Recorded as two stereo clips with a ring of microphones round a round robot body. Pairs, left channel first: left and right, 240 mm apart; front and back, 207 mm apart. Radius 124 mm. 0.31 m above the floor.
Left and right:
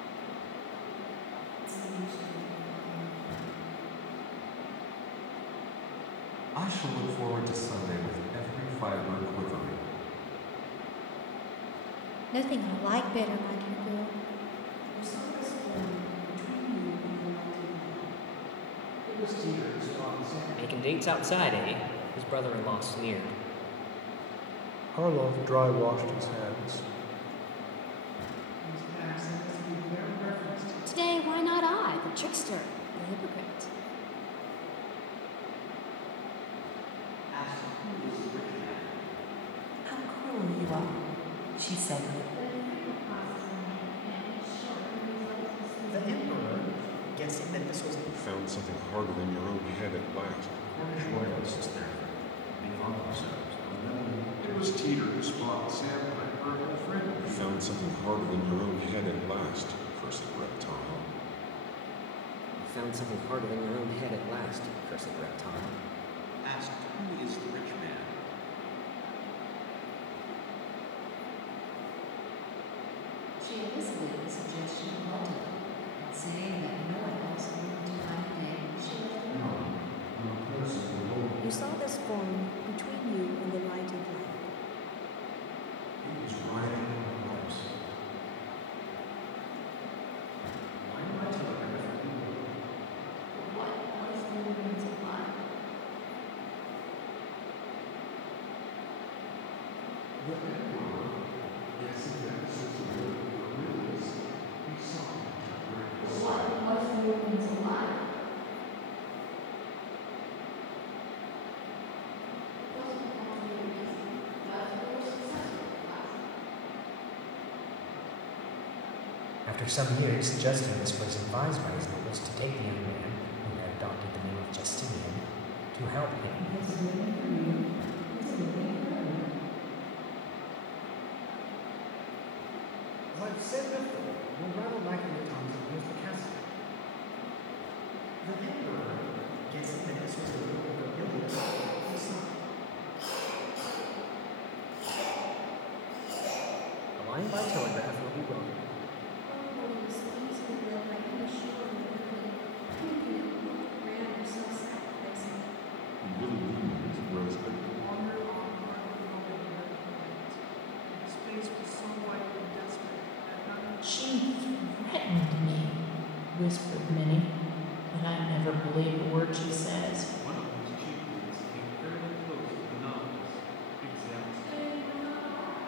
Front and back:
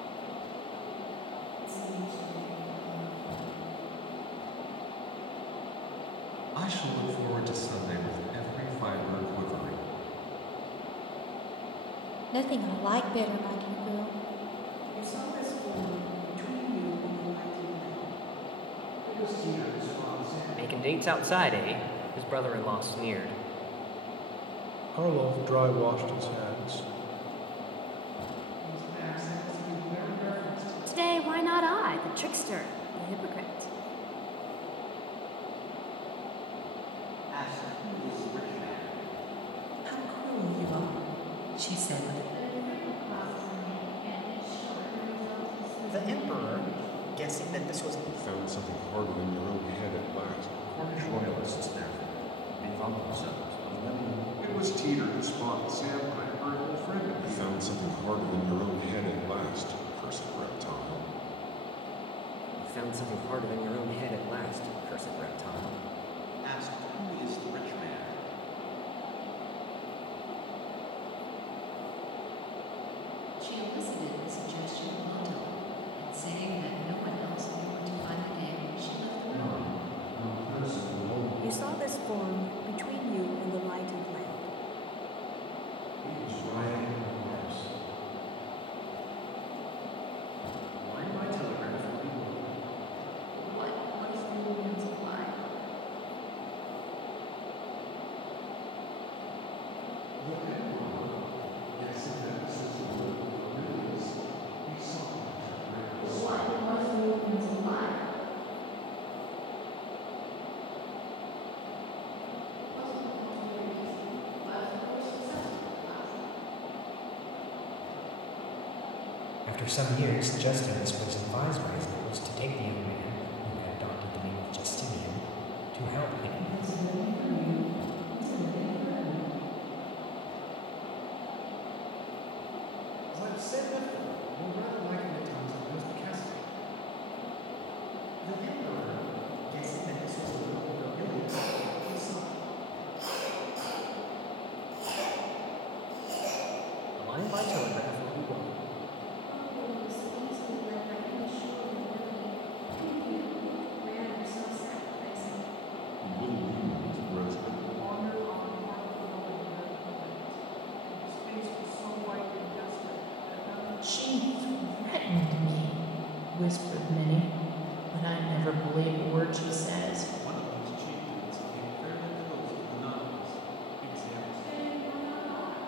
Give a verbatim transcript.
I shall look forward to Sunday with every fiber quivering. Nothing I like better, my dear Bill. The song is formed between you and your idea. It was Teeter's response. Making dates outside, eh? His brother-in-law sneered. Harloff dry washed his hands. Today, why not I, the trickster, the hypocrite? She said. The Emperor, guessing that this was... Found something harder than your own head at last. Cornish royalists there. Beyond themselves. It was Teeter who spotted Sandpiper and a friend. You found something harder than your own head at last, cursed reptile. You found something harder than your own head at last, cursed reptile. Asked who is the rich man? She elicited the suggestion of London, saying that no one else would do that day. She left no, no person alone. You saw this form between you and the lighted lamp. It was riding on a horse. Why do I telegraph for people? What was the woman's reply? The Emperor, yes, it does. After some years, Justinus was advised by his nobles to take the young man, who had adopted the name of Justinian, to help him. As I've said before, we're rather likely at times to lose the castle. The Emperor, guessing that this was a little rebellious, was not. A line by telegraph will be wrong. She threatened me, whispered Minnie, but I never believe a word she says.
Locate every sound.
1.7 s a woman speaking: 115° right, 4.5 m; by 3.6 s 150° right, 4.5 m
6.5 s a man speaking: 170° right, 2 m
12.3 s a woman speaking: 50° left, 1.1 m
14.9 s a woman speaking: 100° left, 6 m
19.0 s a man speaking: 140° right, 5.5 m
20.6 s a man speaking: 105° left, 1.0 m
24.9 s a man speaking: 155° right, 1.0 m
28.6 s a woman speaking: 145° left, 6.5 m
30.9 s a woman speaking: 110° left, 0.9 m
37.3 s a man speaking: 105° left, 2 m
39.9 s a woman speaking: 170° right, 2 m
42.3 s a woman speaking: 125° left, 3 m
45.9 s a man speaking: 90° left, 1.8 m
48.1 s a man speaking: 5° left, 0.9 m
50.6 s a man speaking: 105° left, 2.5 m
54.4 s a man speaking: 105° left, 3 m
57.2 s a man speaking: 135° right, 1.3 m
62.6 s a man speaking: 55° right, 0.9 m
66.4 s a man speaking: 135° right, 1.9 m
73.4 s a woman speaking: 170° right, 4 m
79.3 s a woman speaking: 140° right, 4 m
81.4 s a woman speaking: 120° left, 1.1 m
86.0 s a man speaking: 95° right, 4.5 m
90.8 s a man speaking: 100° left, 5 m
93.3 s a woman speaking: 155° left, 3.5 m
100.2 s a man speaking: 155° left, 4.5 m
106.0 s a woman speaking: 120° right, 6.5 m
112.6 s a woman speaking: 155° right, 4 m
119.5 s a man speaking: 35° right, 1.6 m
126.4 s a woman speaking: 150° right, 3.5 m
133.1 s a man speaking: 165° right, 1.3 m
138.2 s a man speaking: 130° right, 5 m
141.3 s a cough: 105° left, 5.5 m
147.0 s a man speaking: 145° right, 1.0 m
149.3 s a woman speaking: 130° right, 4.5 m
156.0 s a man speaking: 140° right, 1.8 m
157.6 s a woman speaking: 100° right, 2 m
163.8 s a woman speaking: 135° left, 1.3 m
170.2 s a man speaking: 175° right, 4 m
174.3 s a woman speaking: 120° right, 6 m